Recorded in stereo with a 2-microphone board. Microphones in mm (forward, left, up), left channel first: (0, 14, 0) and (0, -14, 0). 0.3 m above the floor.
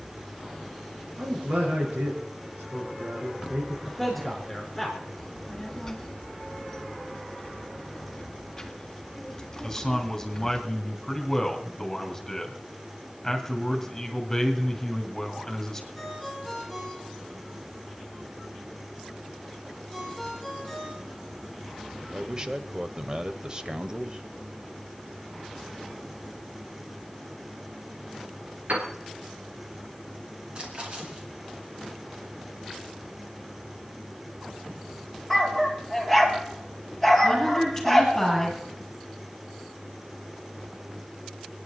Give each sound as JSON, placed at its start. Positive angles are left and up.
{"t": 1.2, "sound": "a man speaking", "side_deg": -75, "distance_m": 5.0}
{"t": 3.9, "sound": "a man speaking", "side_deg": 5, "distance_m": 3.5}
{"t": 5.2, "sound": "a child speaking", "side_deg": 15, "distance_m": 1.7}
{"t": 9.6, "sound": "a man speaking", "side_deg": 15, "distance_m": 3.0}
{"t": 15.9, "sound": "a ringtone", "side_deg": -5, "distance_m": 9.0}
{"t": 22.1, "sound": "a man speaking", "side_deg": -30, "distance_m": 1.0}
{"t": 28.7, "sound": "a piano", "side_deg": -70, "distance_m": 3.0}
{"t": 30.6, "sound": "a splash", "side_deg": -40, "distance_m": 3.5}
{"t": 35.3, "sound": "a dog barking", "side_deg": -5, "distance_m": 2.0}
{"t": 37.2, "sound": "a woman speaking", "side_deg": 5, "distance_m": 6.0}